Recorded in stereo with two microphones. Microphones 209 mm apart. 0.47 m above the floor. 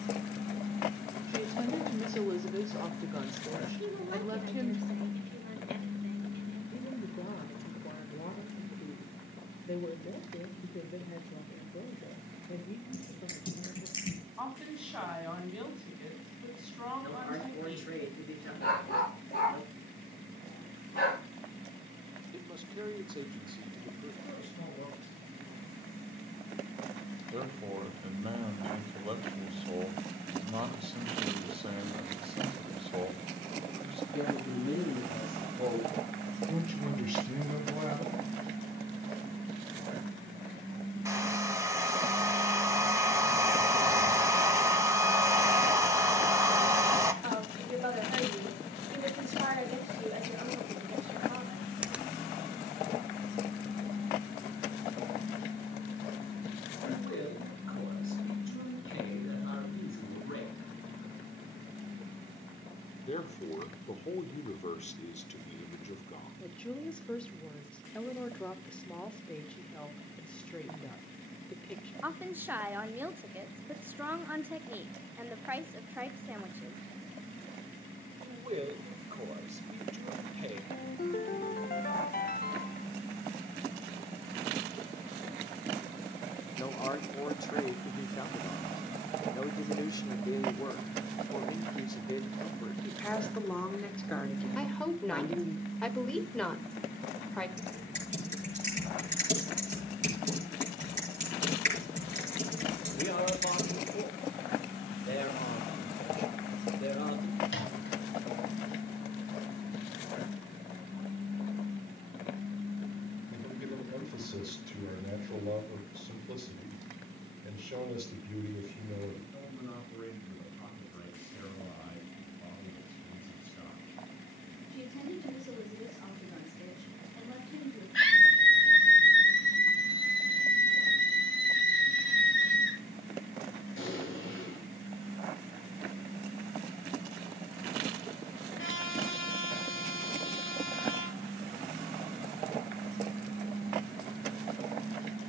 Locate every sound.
1.3 s a woman speaking: 15° right (ahead or behind), 1.1 m
3.8 s a woman speaking: 55° right (ahead or behind), 1.8 m
6.7 s a woman speaking: 50° left (ahead or behind), 1.3 m
12.9 s typing on a keyboard: 25° left (ahead or behind), 3.5 m
14.4 s a woman speaking: 5° right (ahead or behind), 4.5 m
17.0 s a man speaking: 65° left (ahead or behind), 6.5 m
18.6 s a dog barking: 45° left (ahead or behind), 6.5 m
22.3 s a man speaking: 25° right (ahead or behind), 1.0 m
24.2 s a man speaking: 65° left (ahead or behind), 3.5 m
27.3 s a man speaking: 30° right (ahead or behind), 1.8 m
34.1 s a woman speaking: 55° left (ahead or behind), 7.5 m
35.6 s a man speaking: 40° right (ahead or behind), 5.5 m
41.0 s a hair dryer: 15° right (ahead or behind), 1.1 m
47.2 s a woman speaking: 35° right (ahead or behind), 4.5 m
51.8 s a finger snap: 5° right (ahead or behind), 0.6 m
56.8 s a man speaking: 80° left, 4.5 m
63.1 s a man speaking: 30° left (ahead or behind), 1.0 m
66.4 s a woman speaking: 5° left (ahead or behind), 1.0 m
72.0 s a woman speaking: 10° right (ahead or behind), 0.7 m
78.2 s a man speaking: 30° right (ahead or behind), 1.5 m
80.7 s a ringtone: 45° left (ahead or behind), 0.7 m
86.6 s a man speaking: 20° left (ahead or behind), 0.8 m
92.8 s a woman speaking: 5° left (ahead or behind), 1.3 m
94.5 s a woman speaking: 5° left (ahead or behind), 1.4 m
97.6 s typing on a keyboard: 35° right (ahead or behind), 6 m
102.9 s a man speaking: 50° left (ahead or behind), 1.6 m
107.4 s a microwave: 65° left (ahead or behind), 3.5 m
113.3 s a man speaking: 45° right (ahead or behind), 5.5 m
119.3 s a man speaking: 10° left (ahead or behind), 7.5 m
124.7 s a woman speaking: 15° left (ahead or behind), 5.5 m
127.9 s a scream: 75° left (ahead or behind), 7 m
133.8 s an explosion: 70° left (ahead or behind), 8.5 m
138.6 s a trumpet: 70° left (ahead or behind), 4.5 m